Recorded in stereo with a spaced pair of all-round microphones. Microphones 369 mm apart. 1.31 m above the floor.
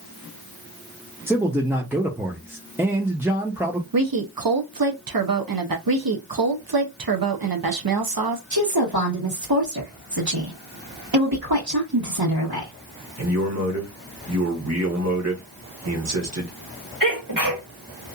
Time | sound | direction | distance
1.3 | a man speaking | 5° right (ahead or behind) | 0.6 m
3.9 | a woman speaking | 65° right (ahead or behind) | 0.6 m
5.9 | a woman speaking | 70° right (ahead or behind) | 0.6 m
8.5 | a woman speaking | 75° right (ahead or behind) | 1.4 m
13.2 | a man speaking | 45° right (ahead or behind) | 1.1 m
17.0 | a sneeze | 55° right (ahead or behind) | 1.7 m